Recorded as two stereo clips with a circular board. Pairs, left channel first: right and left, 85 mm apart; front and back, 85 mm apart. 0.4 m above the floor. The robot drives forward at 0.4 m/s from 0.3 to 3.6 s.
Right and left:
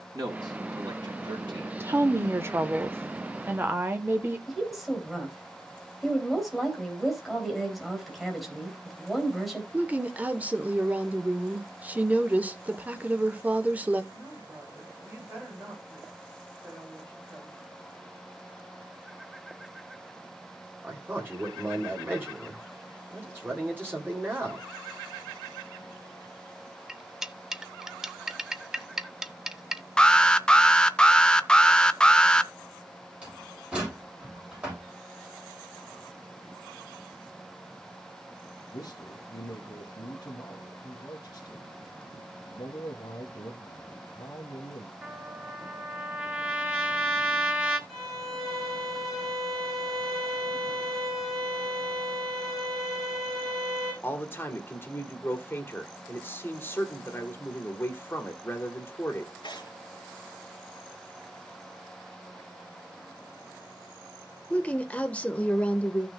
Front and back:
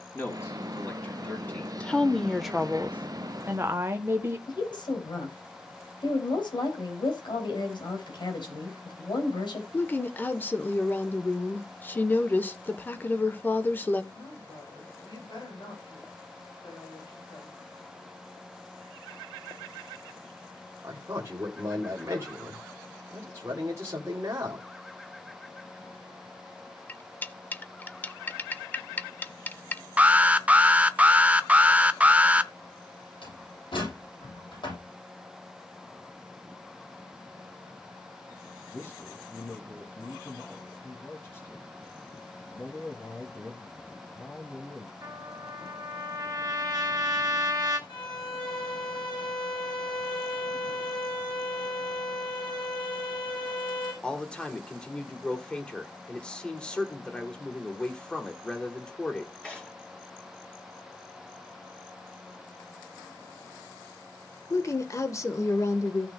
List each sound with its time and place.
0.1 s a man speaking: 60° left, 2.5 m; by 1.7 s 70° left, 2 m
1.8 s a woman speaking: 60° left, 0.9 m; by 4.4 s 140° left, 1.0 m
4.5 s a woman speaking: straight ahead, 3.5 m
9.7 s a woman speaking: 35° left, 0.8 m
14.1 s a woman speaking: 25° left, 6.5 m
20.8 s a man speaking: 145° left, 1.8 m
26.9 s cutlery clinking: 15° left, 0.5 m
30.0 s an alarm: 150° right, 0.5 m
33.2 s a door slam: 15° left, 8.5 m
38.7 s a man speaking: 55° right, 2 m
45.0 s a trumpet: 155° left, 2 m
47.9 s a violin: straight ahead, 6.5 m
54.0 s a man speaking: 65° right, 1.6 m
59.4 s tearing paper: 80° right, 3 m
64.5 s a woman speaking: 25° right, 1.1 m